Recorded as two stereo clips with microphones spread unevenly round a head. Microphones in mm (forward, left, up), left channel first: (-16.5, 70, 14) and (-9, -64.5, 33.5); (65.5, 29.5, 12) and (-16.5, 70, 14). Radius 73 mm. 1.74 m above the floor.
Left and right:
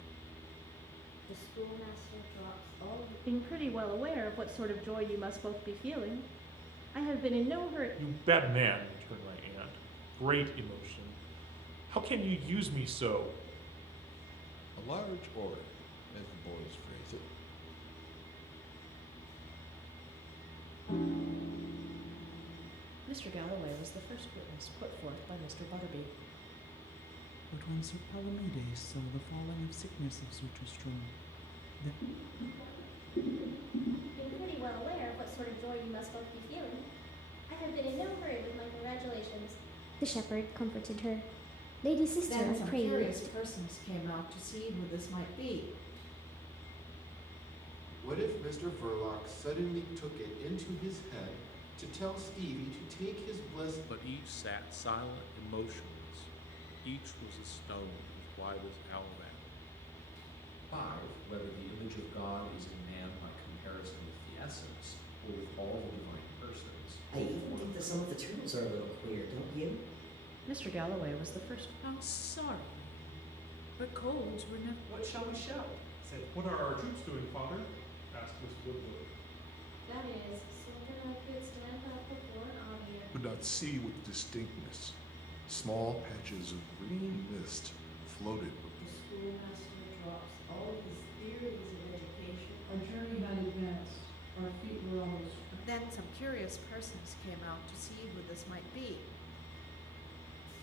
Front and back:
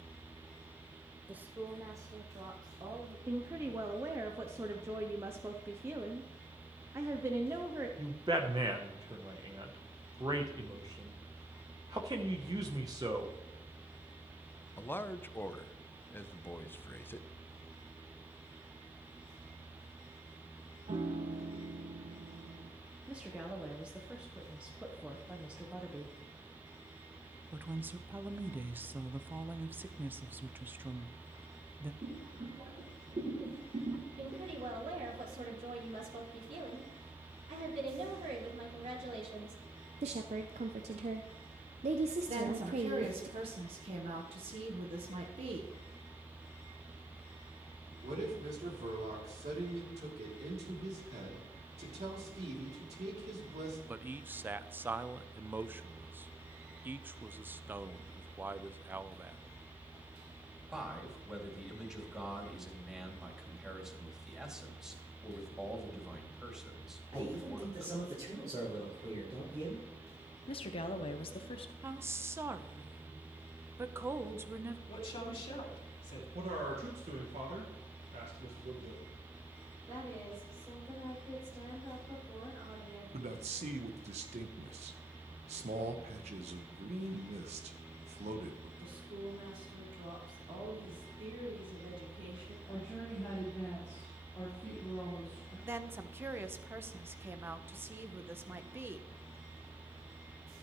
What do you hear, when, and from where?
1.3 s a woman speaking: 85° left, 0.7 m; by 3.2 s 115° left, 1.5 m
3.3 s a woman speaking: 155° right, 0.5 m
8.0 s a man speaking: 140° right, 0.8 m
14.8 s a man speaking: 45° left, 0.7 m
20.9 s a piano: 140° left, 0.7 m
23.1 s a woman speaking: 125° right, 1.0 m
27.5 s a woman speaking: 90° left, 0.7 m
32.0 s boiling: 125° left, 3 m
34.2 s a woman speaking: 160° left, 4.5 m
40.0 s a woman speaking: straight behind, 0.6 m
42.3 s a woman speaking: 150° left, 1.1 m
48.0 s a man speaking: straight behind, 3 m
53.9 s a man speaking: 85° left, 0.6 m
60.7 s a man speaking: 70° left, 2.5 m
67.1 s a man speaking: 140° right, 5 m
70.5 s a woman speaking: 5° right, 0.9 m
71.8 s a woman speaking: 90° left, 0.9 m
74.9 s a man speaking: 10° right, 2.5 m
76.3 s a man speaking: 170° left, 1.8 m
79.9 s a woman speaking: 140° right, 6 m
83.1 s a man speaking: straight behind, 1.0 m
88.8 s a woman speaking: 140° left, 5 m
92.7 s a woman speaking: 100° right, 3.5 m
95.7 s a woman speaking: 90° left, 1.0 m